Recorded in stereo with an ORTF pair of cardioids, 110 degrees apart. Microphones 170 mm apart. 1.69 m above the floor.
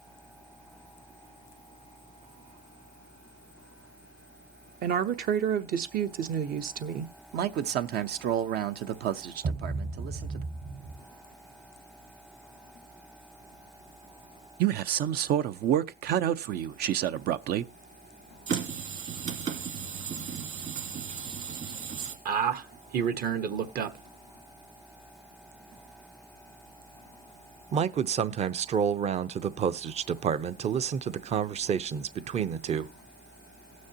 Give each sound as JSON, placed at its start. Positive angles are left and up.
{"t": 4.8, "sound": "a woman speaking", "azimuth_deg": -60, "distance_m": 0.9}
{"t": 7.3, "sound": "a man speaking", "azimuth_deg": -65, "distance_m": 0.8}
{"t": 9.4, "sound": "a thud", "azimuth_deg": -70, "distance_m": 4.0}
{"t": 14.6, "sound": "a man speaking", "azimuth_deg": -70, "distance_m": 0.6}
{"t": 18.5, "sound": "a running tap", "azimuth_deg": -45, "distance_m": 2.5}
{"t": 22.2, "sound": "a man speaking", "azimuth_deg": -60, "distance_m": 1.2}
{"t": 27.7, "sound": "a man speaking", "azimuth_deg": -40, "distance_m": 0.7}